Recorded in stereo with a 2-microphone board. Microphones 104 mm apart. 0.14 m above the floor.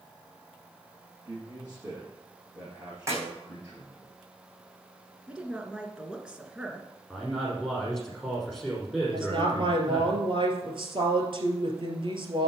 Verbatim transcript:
Give me instead that half-starved creature. We did not like the looks of her. I'm not obliged to call for sealed bids. It's or not my long life of solitude within these walls.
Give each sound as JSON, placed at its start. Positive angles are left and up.
{"t": 1.2, "sound": "a man speaking", "side_deg": -25, "distance_m": 4.5}
{"t": 3.1, "sound": "a clap", "side_deg": -25, "distance_m": 5.5}
{"t": 5.3, "sound": "a woman speaking", "side_deg": -10, "distance_m": 2.0}
{"t": 7.1, "sound": "a man speaking", "side_deg": 0, "distance_m": 5.5}
{"t": 9.1, "sound": "a woman speaking", "side_deg": -55, "distance_m": 2.5}